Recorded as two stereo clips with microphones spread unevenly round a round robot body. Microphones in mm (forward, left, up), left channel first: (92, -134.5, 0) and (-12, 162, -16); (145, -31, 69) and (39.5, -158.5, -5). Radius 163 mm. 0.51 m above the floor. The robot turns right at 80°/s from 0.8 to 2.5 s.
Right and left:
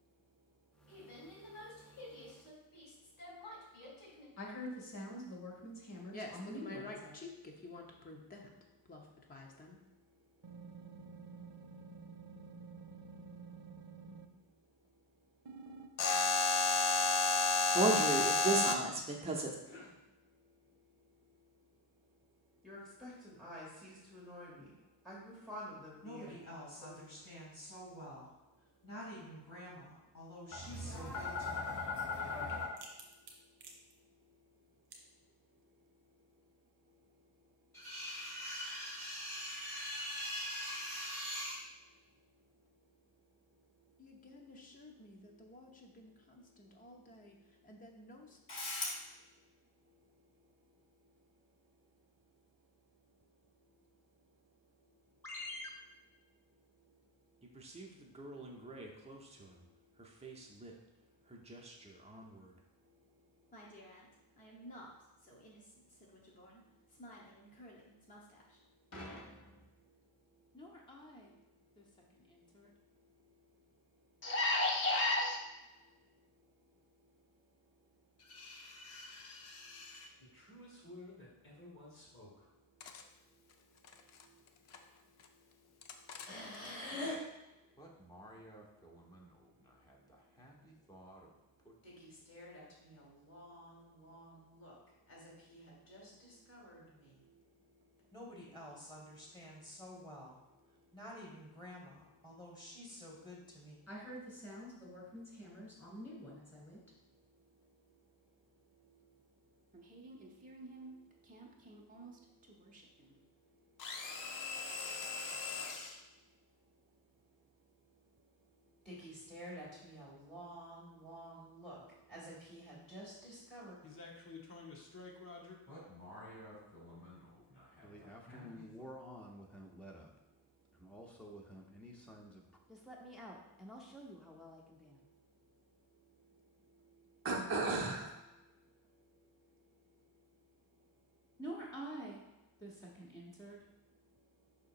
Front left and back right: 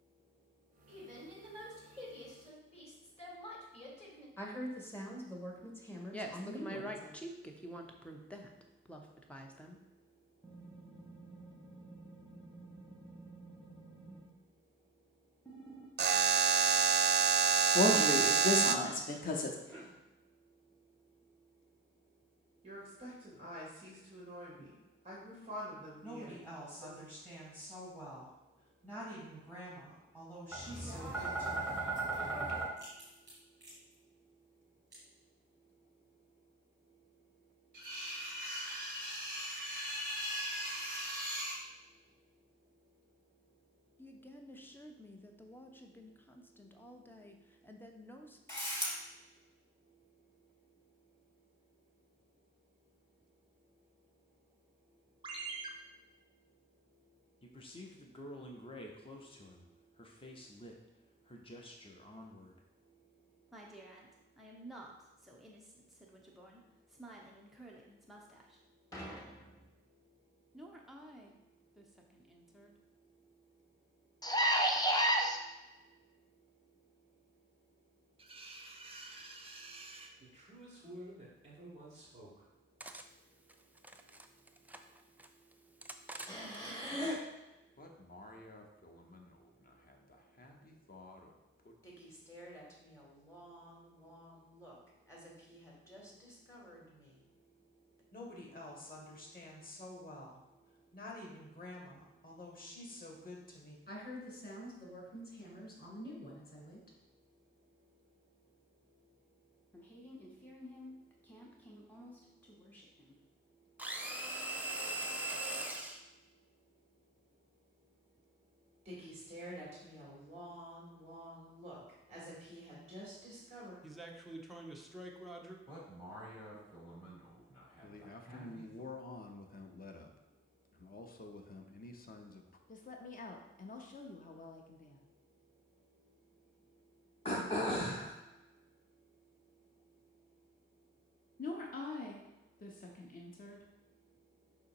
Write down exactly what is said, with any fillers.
Even in the most hideous of beasts, there might be a dignity. I heard the sounds of the workmen's hammers yes, on the my right head. cheek if you want to prove that, Bluff advised them. Forgery is dishonest because it's... Your expectant eyes cease to annoy me. I grew fond of them. Nobody yeah. else understands so well. Not even Grandma, although she's so good to me. He again assured me that the watch had been constant all day, and that no... He perceived the girl in gray close to him, her face lit, her gesture onward. My dear aunt, I am not so innocent, said Winterbourne, smiling and curling his mustache. Nor I, the second answered. The truest word that ever was spoke. But Maria Philimonovna had the happy thought of put. Dickie stared at me a long, long look, as if he had just discovered me. Nobody else understands so well. Not even Grandma, although she's so good to me. I heard the sounds of the workmen's hammers on the new one as I went. From hating and fearing him, the camp came almost to worship him. Dickie stared at me a long, long look, as if he had just discovered. He's actually trying to strike Roger. But Maria Philimonovna had the afternoon wore on without let up, and also without any signs of. Just let me out, and I'll show you how well I can band. Nor I, the second answered.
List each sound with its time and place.
0.9 s a woman speaking: 140° right, 3.5 m; by 4.3 s 10° right, 3.5 m
4.4 s a woman speaking: 35° right, 1.9 m
6.1 s a woman speaking: 90° right, 0.8 m
10.4 s typing on a keyboard: 135° left, 0.5 m
16.0 s a buzzer: 105° right, 0.6 m
17.8 s a woman speaking: 75° left, 0.8 m
19.6 s a cough: 25° right, 3.5 m
22.6 s a woman speaking: 160° right, 2 m
26.0 s a woman speaking: 35° right, 3 m
30.5 s tapping: 45° right, 2.5 m
32.8 s a crack: 150° left, 1.5 m
37.7 s cutlery clinking: 155° right, 1.6 m
44.0 s a woman speaking: 80° right, 0.7 m
48.5 s a camera shutter: 20° right, 2.5 m
55.2 s a ringtone: 155° right, 0.6 m
57.4 s a man speaking: 125° left, 0.7 m
63.5 s a woman speaking: 110° right, 0.8 m
68.9 s dishes clattering: 30° right, 2 m
70.5 s a woman speaking: 135° right, 0.8 m
74.2 s a scream: 35° right, 1.2 m
78.2 s cutlery clinking: 110° right, 0.8 m
80.2 s a man speaking: 120° right, 1.8 m
82.8 s cutlery clinking: 85° right, 0.5 m
86.3 s breathing: 30° right, 2 m
87.8 s a man speaking: 5° left, 1.1 m
91.8 s a woman speaking: 30° right, 3 m
98.1 s a woman speaking: 5° left, 2 m
103.9 s a woman speaking: 10° left, 2.5 m
109.7 s a woman speaking: 160° left, 0.8 m
113.8 s a blender: 70° right, 0.9 m
118.8 s a woman speaking: 160° right, 2.5 m
123.8 s a man speaking: 80° right, 1.2 m
125.7 s a man speaking: 15° right, 3 m
127.8 s a man speaking: 15° left, 0.8 m
132.7 s a woman speaking: 30° left, 0.6 m
137.2 s throat clearing: 125° left, 0.8 m
141.4 s a woman speaking: 5° left, 1.0 m